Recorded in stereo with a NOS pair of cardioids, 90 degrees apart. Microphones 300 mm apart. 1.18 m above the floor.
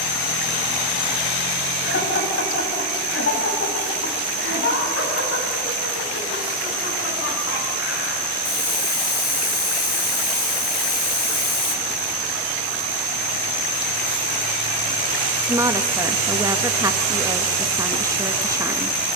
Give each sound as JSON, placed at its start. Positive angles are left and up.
{"t": 1.8, "sound": "laughter", "azimuth_deg": 45, "distance_m": 7.5}
{"t": 8.4, "sound": "a hiss", "azimuth_deg": 35, "distance_m": 5.0}
{"t": 15.4, "sound": "a woman speaking", "azimuth_deg": -10, "distance_m": 2.0}